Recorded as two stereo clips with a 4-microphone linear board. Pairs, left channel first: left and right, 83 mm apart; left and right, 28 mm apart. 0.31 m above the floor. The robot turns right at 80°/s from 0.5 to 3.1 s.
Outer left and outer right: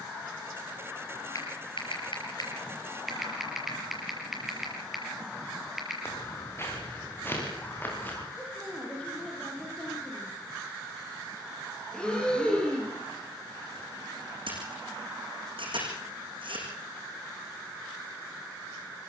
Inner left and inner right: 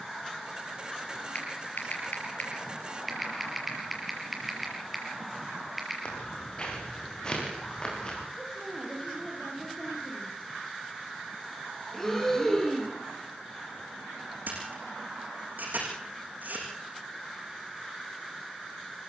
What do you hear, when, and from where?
1.4 s typing on a keyboard: 45° left (ahead or behind), 6 m; by 6.0 s 5° right (ahead or behind), 6 m
6.0 s footsteps: 30° left (ahead or behind), 7 m; by 8.3 s 20° left (ahead or behind), 7.5 m
8.4 s a woman speaking: 10° left (ahead or behind), 9.5 m
11.9 s breathing: 10° left (ahead or behind), 4 m
14.5 s a camera shutter: 80° right, 6 m